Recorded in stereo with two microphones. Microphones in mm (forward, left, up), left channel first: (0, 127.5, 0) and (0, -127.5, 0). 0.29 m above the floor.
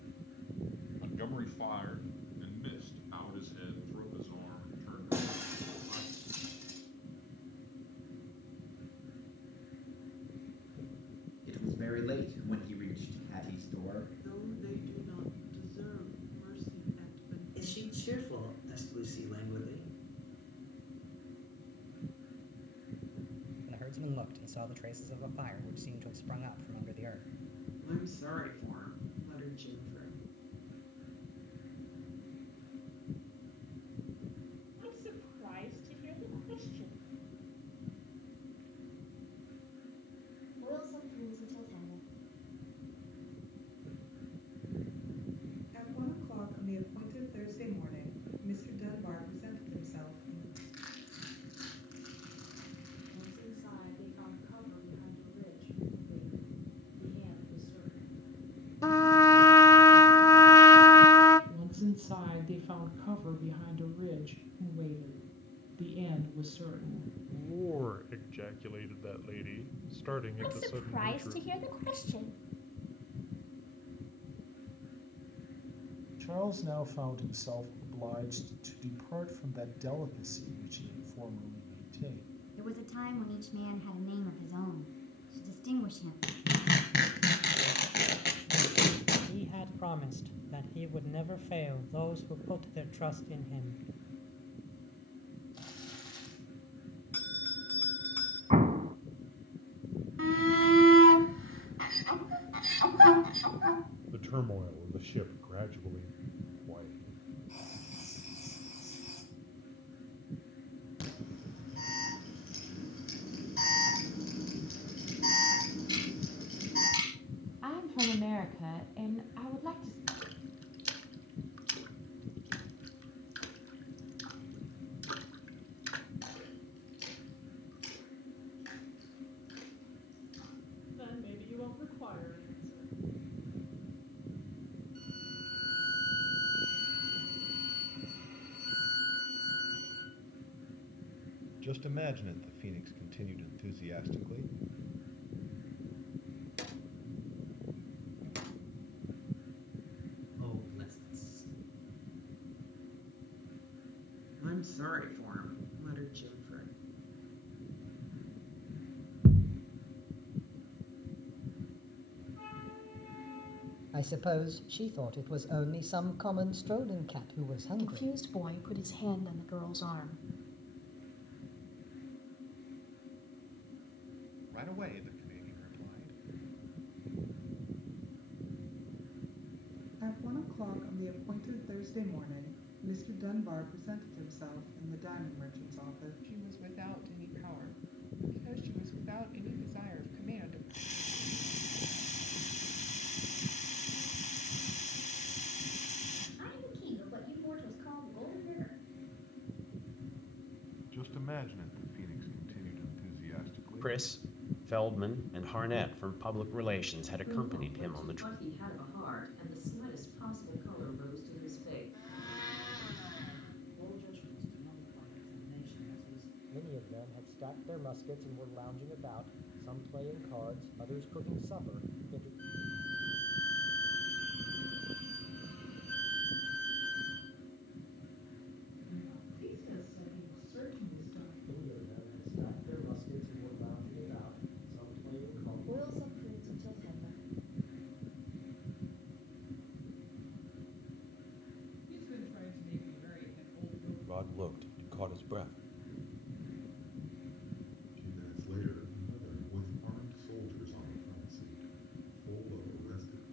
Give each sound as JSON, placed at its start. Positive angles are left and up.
{"t": 1.0, "sound": "a man speaking", "side_deg": 30, "distance_m": 1.7}
{"t": 5.1, "sound": "breaking glass", "side_deg": -10, "distance_m": 5.5}
{"t": 11.5, "sound": "a man speaking", "side_deg": 45, "distance_m": 3.5}
{"t": 14.2, "sound": "a woman speaking", "side_deg": 70, "distance_m": 4.5}
{"t": 17.6, "sound": "a man speaking", "side_deg": 60, "distance_m": 6.5}
{"t": 23.7, "sound": "a man speaking", "side_deg": -35, "distance_m": 1.2}
{"t": 27.8, "sound": "a woman speaking", "side_deg": 75, "distance_m": 5.0}
{"t": 34.8, "sound": "a woman speaking", "side_deg": -30, "distance_m": 5.5}
{"t": 40.6, "sound": "a woman speaking", "side_deg": 40, "distance_m": 10.0}
{"t": 45.7, "sound": "a woman speaking", "side_deg": 40, "distance_m": 7.5}
{"t": 50.5, "sound": "crushing", "side_deg": 85, "distance_m": 8.0}
{"t": 53.1, "sound": "a woman speaking", "side_deg": 55, "distance_m": 9.0}
{"t": 58.8, "sound": "a trumpet", "side_deg": 10, "distance_m": 0.5}
{"t": 61.5, "sound": "a woman speaking", "side_deg": -20, "distance_m": 3.5}
{"t": 67.3, "sound": "a man speaking", "side_deg": 0, "distance_m": 0.9}
{"t": 70.4, "sound": "a woman speaking", "side_deg": 35, "distance_m": 1.7}
{"t": 76.2, "sound": "a man speaking", "side_deg": -10, "distance_m": 2.0}
{"t": 82.6, "sound": "a woman speaking", "side_deg": 60, "distance_m": 2.5}
{"t": 86.2, "sound": "tearing paper", "side_deg": 40, "distance_m": 2.0}
{"t": 89.3, "sound": "a man speaking", "side_deg": 25, "distance_m": 1.0}
{"t": 95.5, "sound": "crumpling", "side_deg": 15, "distance_m": 6.0}
{"t": 97.1, "sound": "a bell", "side_deg": 5, "distance_m": 1.9}
{"t": 98.5, "sound": "an explosion", "side_deg": -30, "distance_m": 0.6}
{"t": 100.2, "sound": "a shout", "side_deg": -55, "distance_m": 2.5}
{"t": 104.1, "sound": "a man speaking", "side_deg": -25, "distance_m": 1.0}
{"t": 107.5, "sound": "writing", "side_deg": 25, "distance_m": 5.5}
{"t": 111.0, "sound": "an alarm", "side_deg": 55, "distance_m": 9.5}
{"t": 115.9, "sound": "ticking", "side_deg": -15, "distance_m": 3.5}
{"t": 117.6, "sound": "a woman speaking", "side_deg": 0, "distance_m": 1.8}
{"t": 120.1, "sound": "a splash", "side_deg": -60, "distance_m": 0.8}
{"t": 126.2, "sound": "a splash", "side_deg": 65, "distance_m": 7.5}
{"t": 130.9, "sound": "a woman speaking", "side_deg": 20, "distance_m": 7.0}
{"t": 134.9, "sound": "a violin", "side_deg": -35, "distance_m": 6.0}
{"t": 141.6, "sound": "a man speaking", "side_deg": -30, "distance_m": 1.3}
{"t": 146.6, "sound": "a drawer", "side_deg": -45, "distance_m": 3.0}
{"t": 150.4, "sound": "a man speaking", "side_deg": -75, "distance_m": 6.0}
{"t": 154.4, "sound": "a woman speaking", "side_deg": -75, "distance_m": 3.5}
{"t": 159.2, "sound": "a thud", "side_deg": -80, "distance_m": 0.7}
{"t": 162.4, "sound": "a flute", "side_deg": -65, "distance_m": 7.0}
{"t": 163.9, "sound": "a man speaking", "side_deg": -20, "distance_m": 1.3}
{"t": 167.7, "sound": "a woman speaking", "side_deg": 15, "distance_m": 1.6}
{"t": 174.5, "sound": "a man speaking", "side_deg": -40, "distance_m": 1.9}
{"t": 180.0, "sound": "a woman speaking", "side_deg": -15, "distance_m": 4.5}
{"t": 186.2, "sound": "a woman speaking", "side_deg": -35, "distance_m": 2.5}
{"t": 190.7, "sound": "a running tap", "side_deg": 30, "distance_m": 1.6}
{"t": 196.4, "sound": "a woman speaking", "side_deg": 40, "distance_m": 8.5}
{"t": 200.9, "sound": "a man speaking", "side_deg": 5, "distance_m": 1.7}
{"t": 203.8, "sound": "a man speaking", "side_deg": 0, "distance_m": 1.5}
{"t": 207.2, "sound": "a woman speaking", "side_deg": 80, "distance_m": 10.0}
{"t": 211.9, "sound": "a blender", "side_deg": 15, "distance_m": 4.5}
{"t": 213.8, "sound": "a man speaking", "side_deg": 65, "distance_m": 6.0}
{"t": 216.5, "sound": "a man speaking", "side_deg": -20, "distance_m": 1.2}
{"t": 222.4, "sound": "a violin", "side_deg": 85, "distance_m": 9.0}
{"t": 228.9, "sound": "a woman speaking", "side_deg": 80, "distance_m": 9.0}
{"t": 231.4, "sound": "a man speaking", "side_deg": 45, "distance_m": 8.5}
{"t": 235.7, "sound": "a woman speaking", "side_deg": -40, "distance_m": 1.5}
{"t": 241.9, "sound": "a woman speaking", "side_deg": 45, "distance_m": 3.0}
{"t": 244.1, "sound": "a man speaking", "side_deg": -25, "distance_m": 1.1}
{"t": 248.0, "sound": "a man speaking", "side_deg": 70, "distance_m": 7.5}